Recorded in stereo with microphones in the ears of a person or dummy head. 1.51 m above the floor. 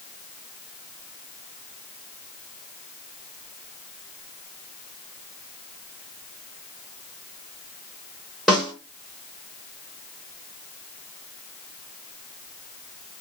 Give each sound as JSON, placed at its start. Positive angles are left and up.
{"t": 8.5, "sound": "a snare drum", "side_deg": 0, "distance_m": 1.3}